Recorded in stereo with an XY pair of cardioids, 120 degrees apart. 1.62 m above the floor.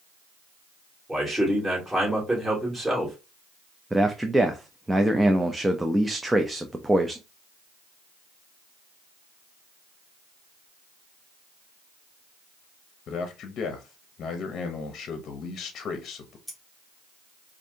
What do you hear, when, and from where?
1.1 s a man speaking: 10° right, 3 m
3.9 s a man speaking: 10° right, 0.5 m
13.1 s a man speaking: 50° left, 0.7 m
16.5 s scissors: 5° left, 2.5 m